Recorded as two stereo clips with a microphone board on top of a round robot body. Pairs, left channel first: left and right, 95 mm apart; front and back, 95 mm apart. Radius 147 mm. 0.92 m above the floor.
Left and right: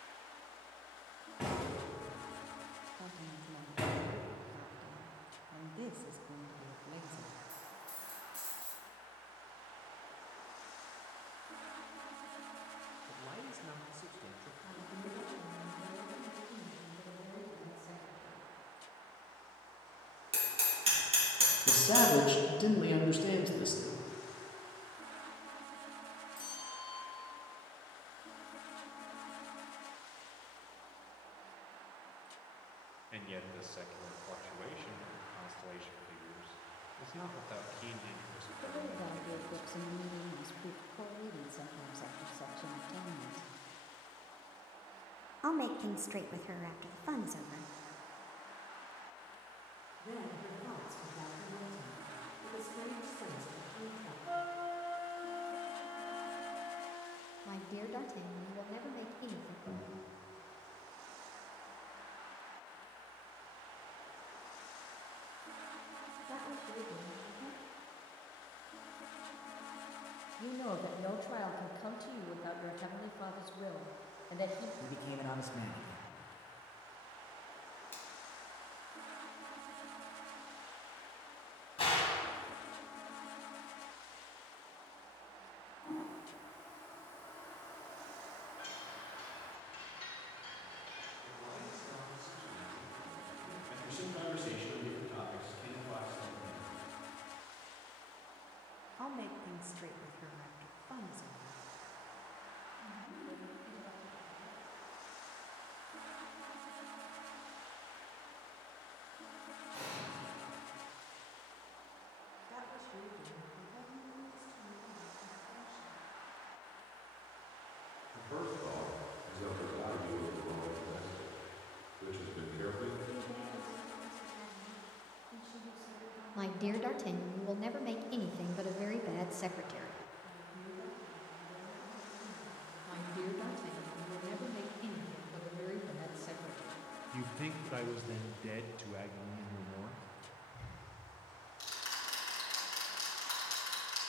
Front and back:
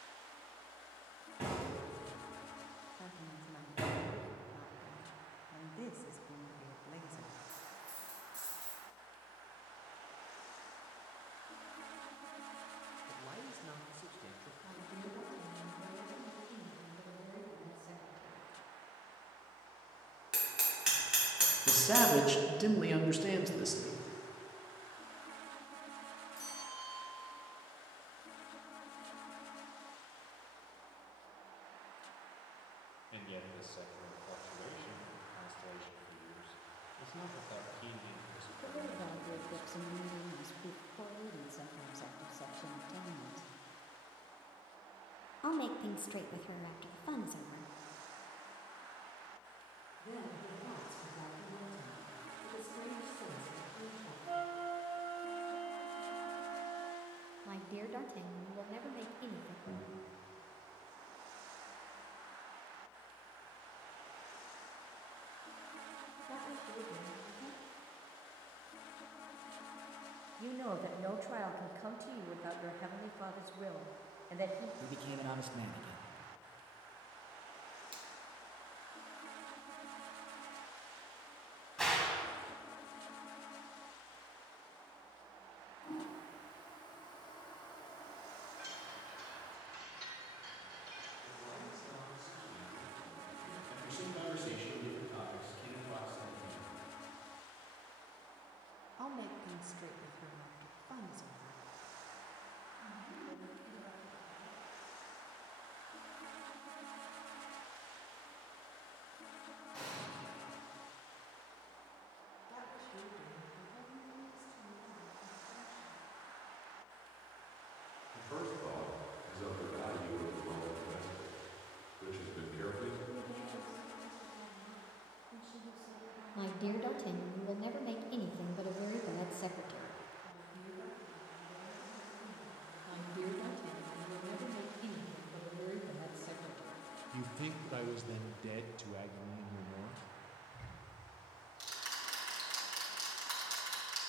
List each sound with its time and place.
1.4 s a door slam: 175° right, 3 m
3.0 s a woman speaking: 65° right, 0.7 m
7.5 s a dropped coin: 135° right, 3 m
13.1 s a man speaking: 130° right, 0.7 m
14.6 s a woman speaking: 145° left, 2 m
20.3 s hammering: 100° right, 2.5 m
21.7 s a man speaking: 85° left, 1.2 m
26.4 s a bell: 50° left, 0.8 m
33.1 s a man speaking: 10° right, 0.9 m
38.6 s a woman speaking: 50° left, 0.6 m
45.4 s a woman speaking: 30° right, 0.6 m
50.0 s a woman speaking: 20° left, 1.4 m
54.2 s a flute: 155° right, 0.6 m
57.5 s a woman speaking: 125° left, 0.8 m
59.7 s a guitar: 15° right, 3 m
66.3 s a woman speaking: 40° right, 1.0 m
70.4 s a woman speaking: 125° left, 0.7 m
74.8 s a man speaking: 150° left, 0.6 m
77.9 s a finger snap: 155° left, 1.2 m
81.8 s a gunshot: 85° left, 1.7 m
85.8 s a toilet flushing: 25° left, 1.3 m
88.6 s a chime: 120° left, 2 m
91.2 s a man speaking: 85° right, 3 m
93.7 s a man speaking: 160° right, 2.5 m
99.0 s a woman speaking: 150° right, 0.8 m
102.8 s a woman speaking: 145° right, 2.5 m
109.7 s an explosion: 80° right, 2 m
112.5 s a woman speaking: 40° right, 1.1 m
113.9 s a woman speaking: 125° right, 3 m
118.1 s a man speaking: 85° right, 1.9 m
123.1 s a woman speaking: 170° right, 1.2 m
126.3 s a woman speaking: 5° left, 0.9 m
130.2 s a woman speaking: 135° right, 2.5 m
132.9 s a woman speaking: 175° left, 1.1 m
137.1 s a man speaking: 165° right, 0.5 m
140.5 s ticking: 140° left, 2 m